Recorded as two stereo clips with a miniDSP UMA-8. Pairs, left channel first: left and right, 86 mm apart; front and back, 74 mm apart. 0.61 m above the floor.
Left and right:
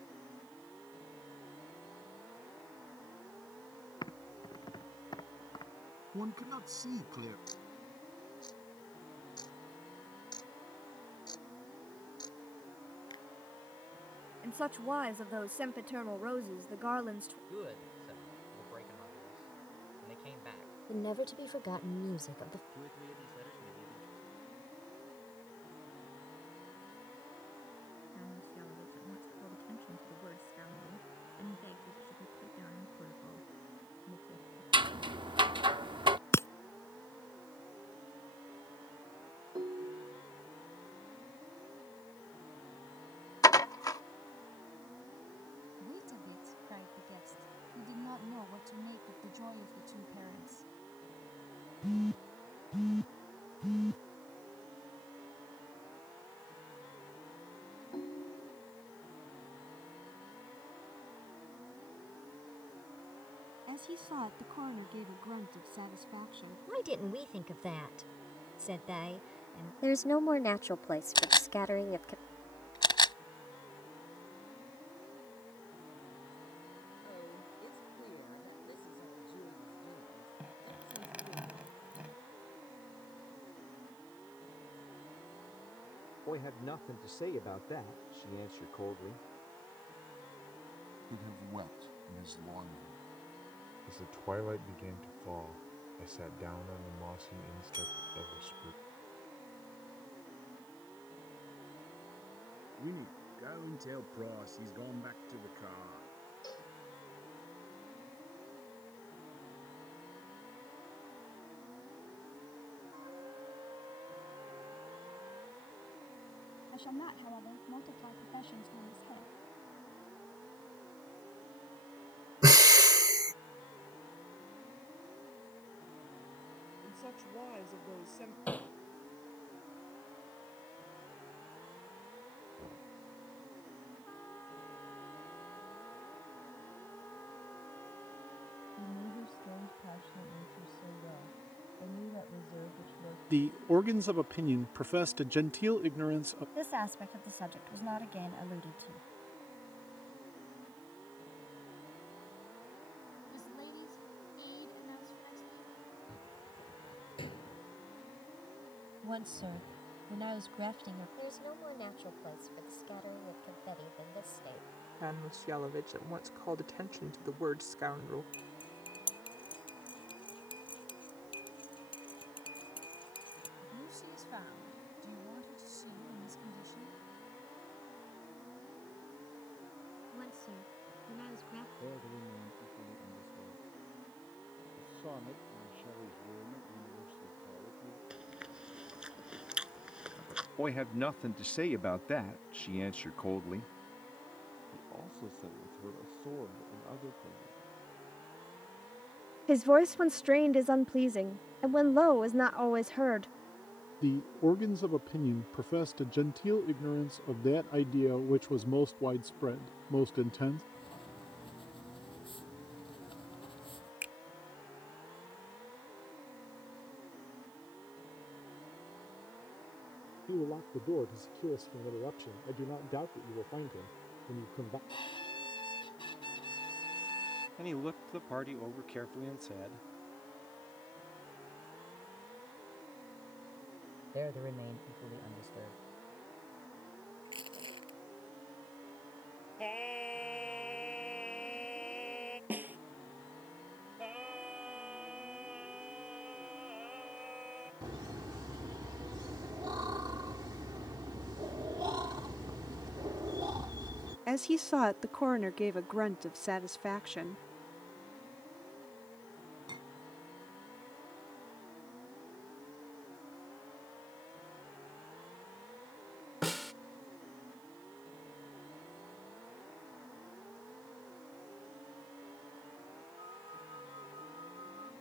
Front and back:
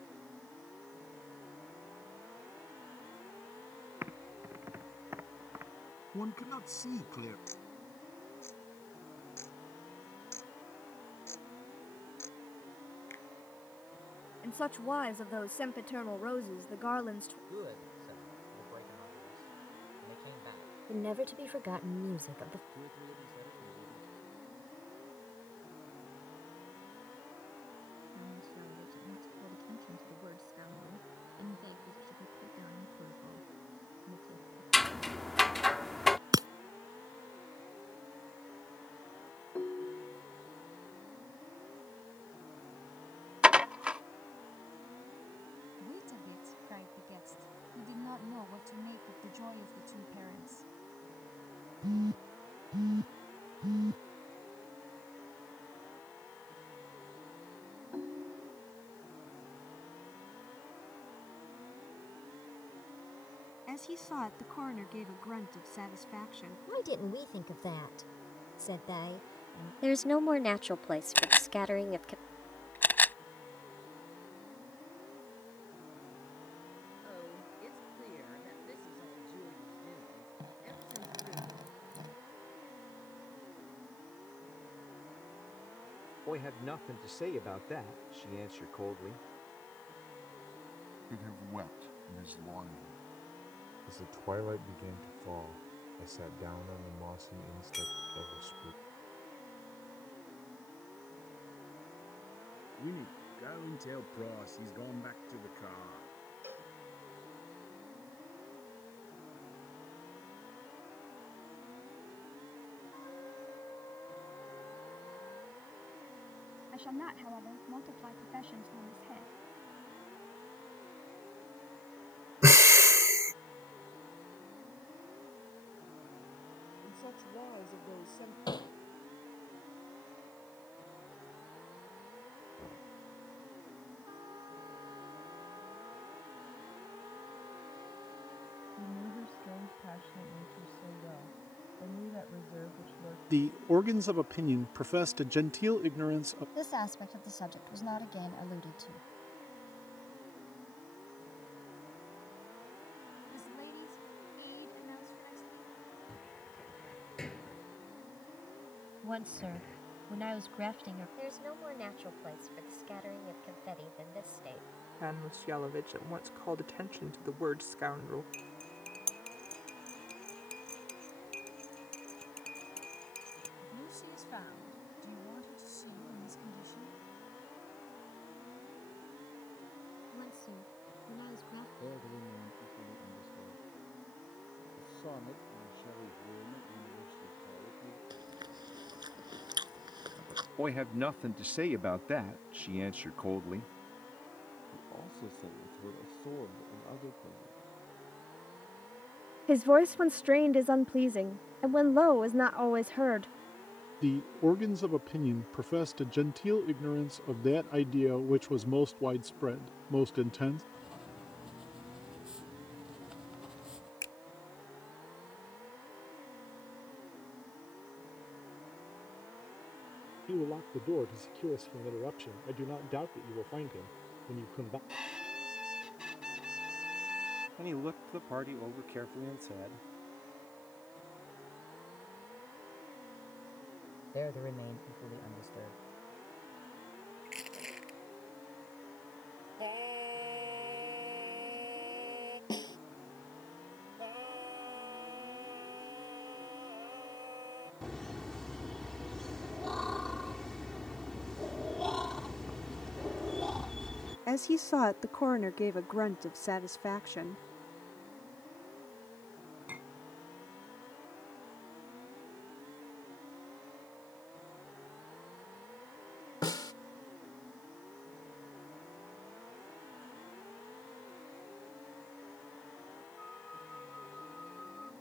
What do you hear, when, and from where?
4.0 s typing on a keyboard: 125° left
6.1 s a man speaking: 45° right
7.5 s ticking: 55° left
13.1 s a finger snap: 55° left
14.4 s a woman speaking: 40° right
17.5 s a man speaking: 170° right
20.9 s a woman speaking: 115° left
22.7 s a man speaking: 175° right
28.1 s a woman speaking: 155° left
34.7 s scissors: 90° right
36.3 s breaking glass: 150° left
39.5 s a ringtone: 65° right
43.4 s dishes clattering: 110° left
45.8 s a woman speaking: 135° right
51.8 s a phone buzzing: straight behind
57.9 s a ringtone: 110° left
63.7 s a woman speaking: 85° right
66.7 s a woman speaking: 10° right
69.8 s a woman speaking: 80° left
71.2 s a camera shutter: 60° left
77.0 s a woman speaking: 75° left
80.4 s dripping: 165° right
86.3 s a man speaking: 85° left
91.1 s a man speaking: 110° right
93.9 s a man speaking: 165° right
97.7 s a bell: 90° right
102.8 s a man speaking: 45° right
106.4 s a cowbell: 125° left
112.9 s a flute: 50° right
116.7 s a woman speaking: 105° left
122.4 s breathing: 130° right
126.8 s a woman speaking: 5° left
128.5 s hammering: 15° left
132.6 s knocking: 55° right
134.1 s a trumpet: 155° left
138.8 s a woman speaking: 70° left
143.3 s a man speaking: 145° right
146.6 s a woman speaking: 25° right
153.3 s a woman speaking: 50° left
156.1 s a cupboard door: 80° left
159.0 s a woman speaking: 110° right
161.2 s a woman speaking: 105° left
165.0 s a woman speaking: 130° right
168.3 s cutlery clinking: 75° left
173.6 s a woman speaking: 45° right
180.1 s a woman speaking: 10° left
181.8 s a man speaking: 30° left
184.8 s a man speaking: 15° right
188.1 s chewing: 170° right
190.6 s a man speaking: 140° left
194.7 s a man speaking: 10° right
199.5 s a woman speaking: 155° right
204.0 s a man speaking: 90° left
210.7 s writing: 100° left
214.0 s a finger snap: 20° right
220.3 s a man speaking: 80° left
224.9 s a violin: 100° left
227.6 s a man speaking: 165° left
234.1 s a man speaking: 40° right
237.2 s crushing: 100° right
239.6 s singing: 170° left
242.5 s a snare drum: 20° right
244.0 s singing: 170° right
247.8 s laughter: 85° right
254.3 s a woman speaking: 10° right
259.7 s a clink: 115° right
266.4 s a snare drum: straight ahead
273.2 s a flute: 85° right